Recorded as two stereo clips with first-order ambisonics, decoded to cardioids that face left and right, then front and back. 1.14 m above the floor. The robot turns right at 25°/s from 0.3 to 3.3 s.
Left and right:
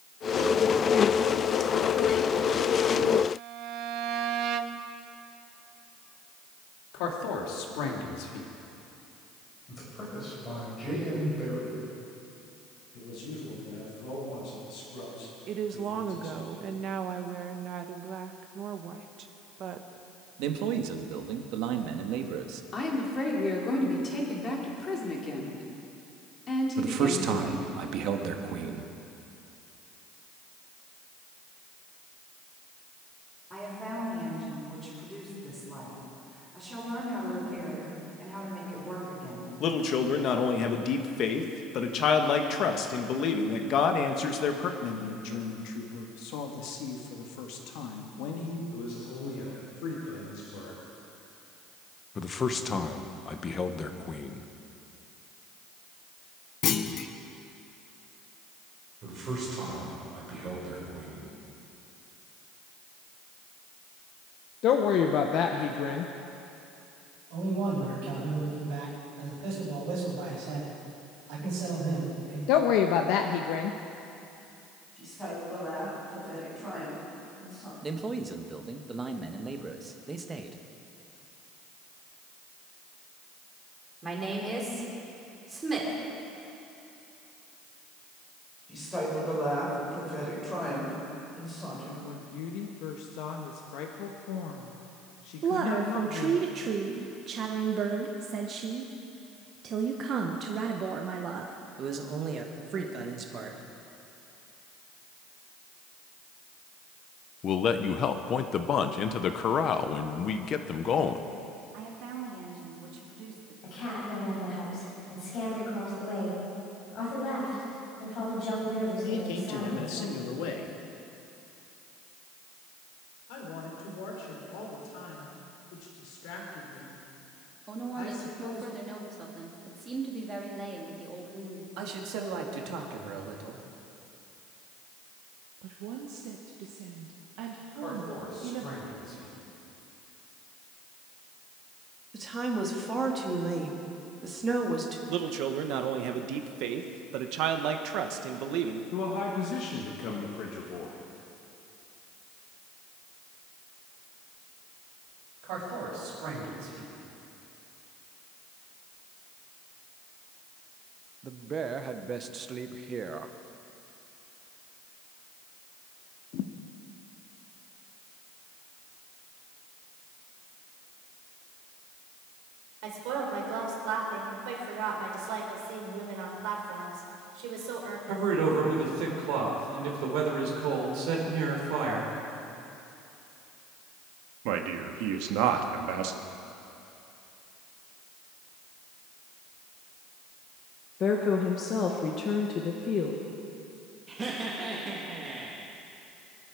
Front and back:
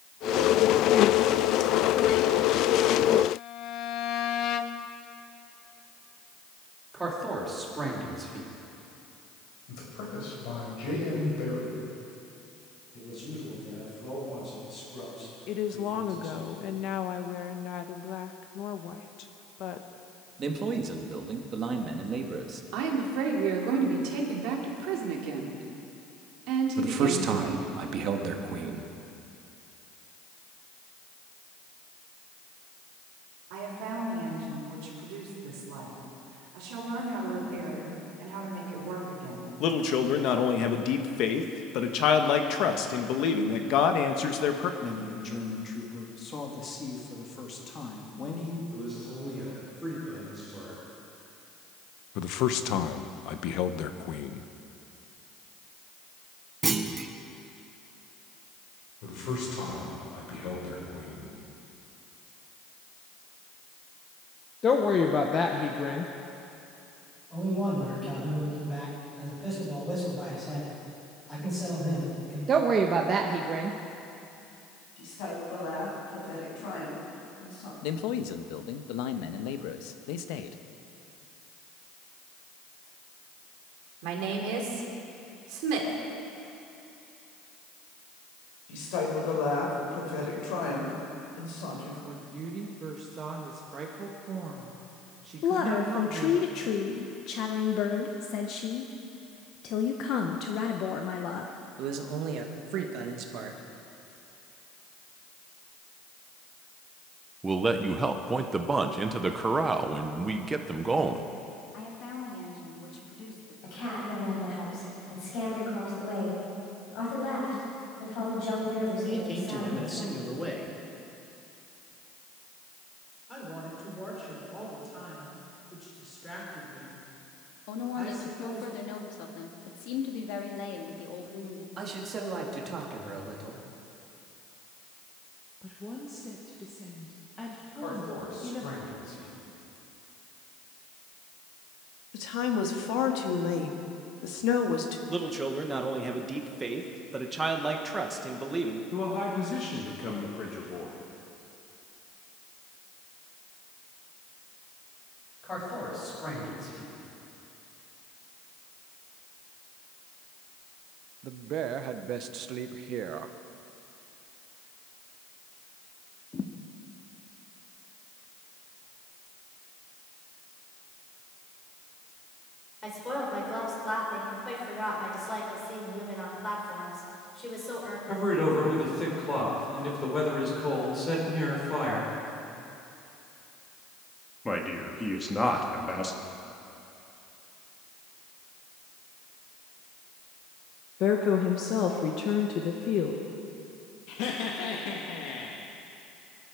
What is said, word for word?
Carthoris sprang to his feet. The preface by J M Barrie. It was usual to have twelve months in the scrubs. It is long ago, and now I wear neither black nor white, but... The employees of the building, the linemen and laborers. I am afraid we are going to be taken back to prison again. And for the first time, I beheld their queen. I have found the engine which produced this light. I shall learn how to repair it and how to make it work again. Little children not only have a deep faith, but a childlike trust in believing that God answers their prayer. The German trooper saw the sea for the first time when he was only a free man's word. For the first time, I beheld their queen. For the first time, I beheld their queen. Don't worry about that, he grinned. Only one would count him looking back as a pistol ball whistled by his head. I can settle him. Don't worry about that, he grinned. She stifled a laugh, pathetic triumph. The employees of the building, the linemen and laborers, they stayed. My name is Smith. He stifled a laugh of pathetic triumph and sauntered. When beauty burst on his frightful form, she flutter from tree to tree, chattering bird, said she, till you come to Ratibor, my love. It was only a freak on his part. We'll let you help point the bunch into the corral when we get them going. I have found the engine which produced the... A cat ran out of the house and scampered across the way. Arthur laughed and followed John Rivers. He came to him in a singular way. I wanted to watch him all the time, which distracted me. Oh, no one took no further notice of them, but seemed to be very lame with the old wound. I should so like to talk to her a little. But one step to descend, and Carthoris sprang to his feet. The time was far too late. The snow was too... Little children not only have a deep faith, but a childlike trust in believing. To a high position to come to Bridgeport. Carthoris sprang to his feet. The bear had best sleep here. I spoiled my gloves flapping and quite forgot my dislike of seeing women on platforms. She was so earnest. Cover it over with a thick cloth, and if the weather is cold, set near a fire. My dear, he is not ambassador. Berko himself returned to the field.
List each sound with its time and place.
3.4 s a violin: 50° right, 0.6 m
6.9 s a man speaking: 105° left, 2 m
9.7 s a man speaking: 15° left, 5.5 m
12.9 s a man speaking: 60° left, 7.5 m
15.5 s a woman speaking: 40° right, 1.1 m
20.4 s a man speaking: 115° right, 1.3 m
22.7 s a woman speaking: 155° left, 2.5 m
26.8 s a man speaking: 135° right, 1.4 m
33.5 s a woman speaking: 175° left, 4.5 m
39.6 s a man speaking: 40° left, 1.2 m
44.8 s a man speaking: 65° left, 1.8 m
48.7 s a man speaking: 90° left, 3 m
52.1 s a man speaking: 25° left, 0.9 m
56.6 s a clunk: 115° left, 0.8 m
59.0 s a man speaking: 30° right, 5.5 m
64.6 s a woman speaking: 60° left, 0.8 m
67.3 s a man speaking: 80° right, 5 m
72.5 s a woman speaking: 120° left, 0.8 m
75.0 s a woman speaking: 5° left, 7 m
77.8 s a man speaking: 15° right, 1.0 m
84.0 s a woman speaking: 165° right, 3 m
88.7 s a woman speaking: 5° left, 5 m
92.0 s a woman speaking: 120° left, 1.2 m
95.4 s a woman speaking: 35° right, 0.9 m
101.8 s a man speaking: 145° right, 1.5 m
107.4 s a man speaking: 115° left, 0.8 m
111.7 s a woman speaking: 55° right, 3 m
113.6 s a woman speaking: 35° left, 7 m
119.0 s a man speaking: 85° left, 2 m
123.3 s a woman speaking: 85° left, 3.5 m
127.7 s a woman speaking: 15° right, 2 m
131.8 s a man speaking: 115° right, 2.5 m
135.6 s a woman speaking: 80° right, 1.3 m
137.8 s a man speaking: 20° left, 6.5 m
142.1 s a woman speaking: 15° right, 1.8 m
145.1 s a man speaking: 105° right, 1.2 m
148.9 s a man speaking: 55° left, 1.6 m
155.4 s a man speaking: 75° right, 6 m
161.2 s a man speaking: 150° right, 0.7 m
166.3 s a thud: 65° left, 0.8 m
172.8 s a woman speaking: 80° right, 4 m
178.1 s a man speaking: 70° right, 3.5 m
184.4 s a man speaking: 85° right, 1.4 m
191.0 s a woman speaking: 35° left, 1.1 m
194.1 s laughter: 20° right, 1.5 m